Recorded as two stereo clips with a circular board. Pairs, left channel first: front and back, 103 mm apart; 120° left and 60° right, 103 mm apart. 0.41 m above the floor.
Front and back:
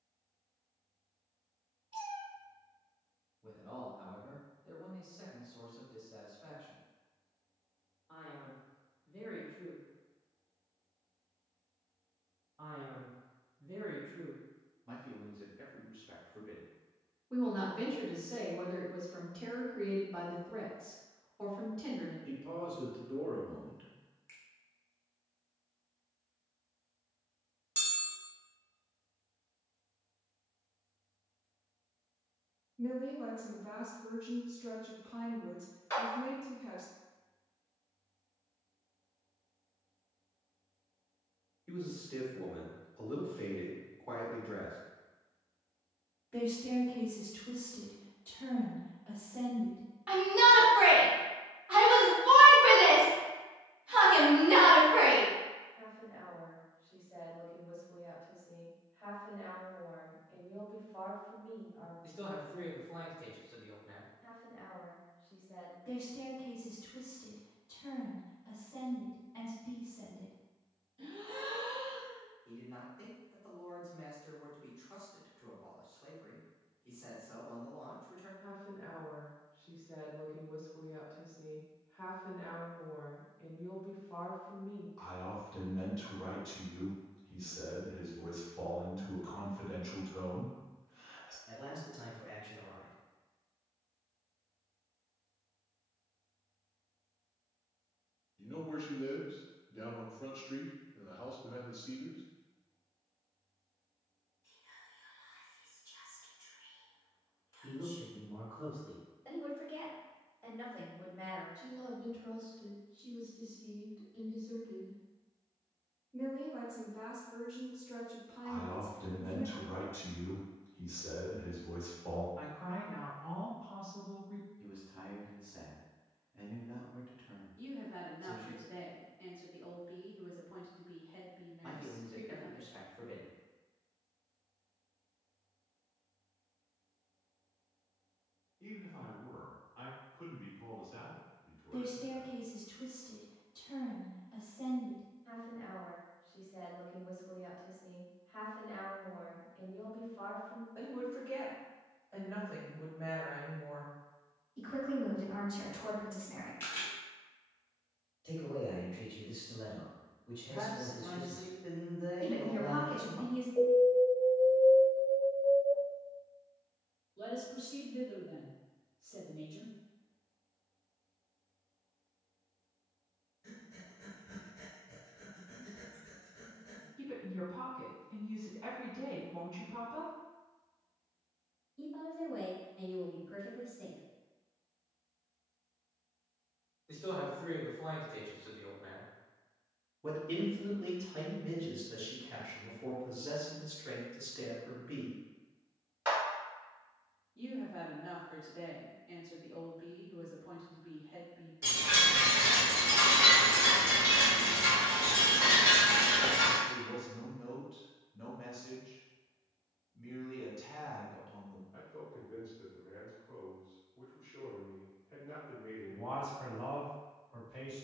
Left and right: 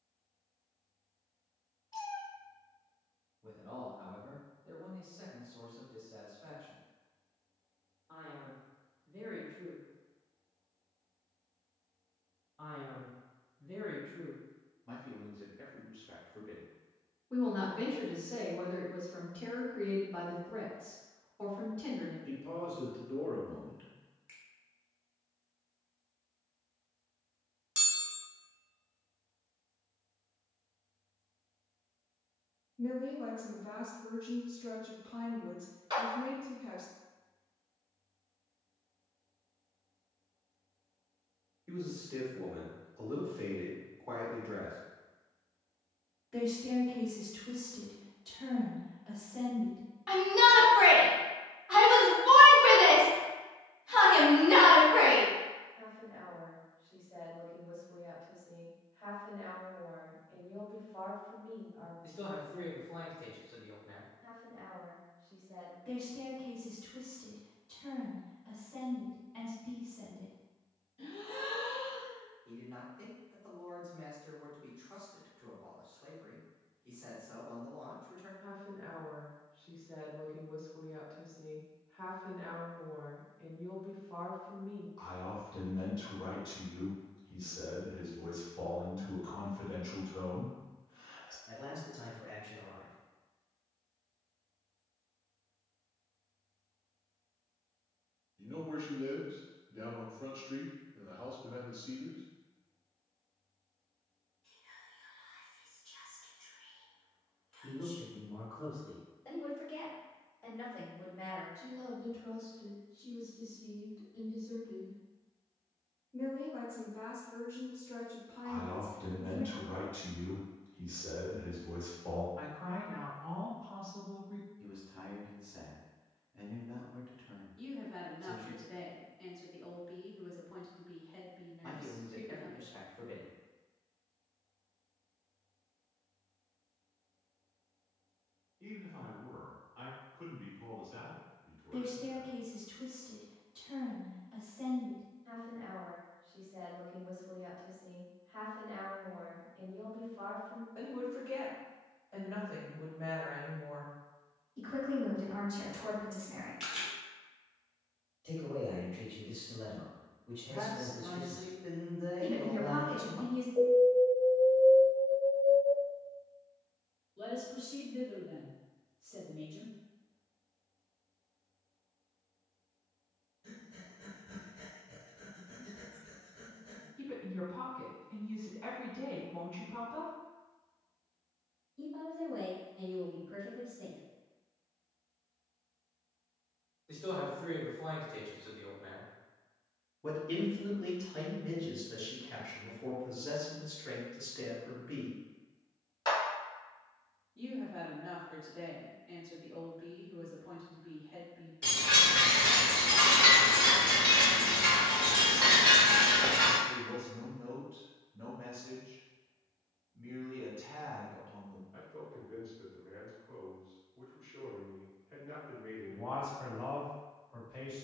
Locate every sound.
1.9 s a cat meowing: 175° left, 0.6 m
3.4 s a man speaking: 95° right, 0.9 m
8.1 s a man speaking: 55° right, 0.8 m
12.6 s a man speaking: 170° right, 1.1 m
14.8 s a man speaking: 150° left, 0.8 m
17.3 s a woman speaking: 75° left, 0.9 m
22.2 s a man speaking: 125° left, 0.9 m
24.3 s a finger snap: 25° right, 0.6 m
27.8 s a chime: 5° left, 0.9 m
32.8 s a woman speaking: 100° left, 1.2 m
35.9 s a clap: 50° right, 1.6 m
41.7 s a man speaking: 50° right, 0.7 m
46.3 s a woman speaking: 25° left, 1.0 m
50.1 s a shout: 130° right, 0.9 m
55.8 s a woman speaking: 60° left, 1.7 m
62.0 s a man speaking: 75° left, 1.1 m
64.2 s a woman speaking: 65° right, 0.8 m
65.8 s a woman speaking: 40° left, 1.1 m
71.0 s a gasp: 145° left, 0.5 m
72.5 s a man speaking: straight ahead, 1.4 m
78.4 s a woman speaking: 50° left, 0.9 m
85.0 s a man speaking: 85° left, 1.4 m
91.5 s a man speaking: 100° left, 1.1 m
98.4 s a man speaking: 35° right, 1.0 m
104.4 s whispering: 35° left, 1.3 m
107.6 s a man speaking: 120° left, 1.0 m
109.2 s a woman speaking: 60° left, 1.5 m
111.5 s a woman speaking: 110° left, 1.0 m
116.1 s a woman speaking: 105° left, 0.9 m
118.5 s a man speaking: 55° left, 1.1 m
122.4 s a woman speaking: 35° right, 0.9 m
124.6 s a man speaking: 125° right, 1.0 m
127.6 s a woman speaking: 35° left, 0.8 m
131.6 s a man speaking: 100° left, 0.9 m
138.6 s a man speaking: 10° right, 1.0 m
141.7 s a woman speaking: 20° left, 1.3 m
145.2 s a woman speaking: 35° right, 1.5 m
150.8 s a woman speaking: 65° left, 1.5 m
154.6 s a woman speaking: 100° right, 1.0 m
156.6 s a camera shutter: 15° left, 0.7 m
158.2 s a man speaking: 5° left, 1.9 m
160.5 s a man speaking: 15° left, 1.4 m
162.2 s a woman speaking: 60° right, 0.8 m
163.6 s an alarm: 30° right, 1.3 m
167.2 s a woman speaking: 25° left, 1.6 m
173.4 s breathing: 50° right, 1.3 m
177.0 s a woman speaking: 170° right, 1.1 m
181.8 s a woman speaking: 55° right, 1.0 m
186.9 s a man speaking: 55° left, 1.7 m
190.0 s a man speaking: 135° left, 1.0 m
196.1 s a clap: 120° left, 0.8 m
197.3 s a woman speaking: 25° left, 1.5 m
201.6 s a chime: straight behind, 0.8 m
206.7 s a man speaking: 95° right, 0.8 m
211.7 s a man speaking: 35° left, 1.6 m
215.9 s a man speaking: 25° left, 1.8 m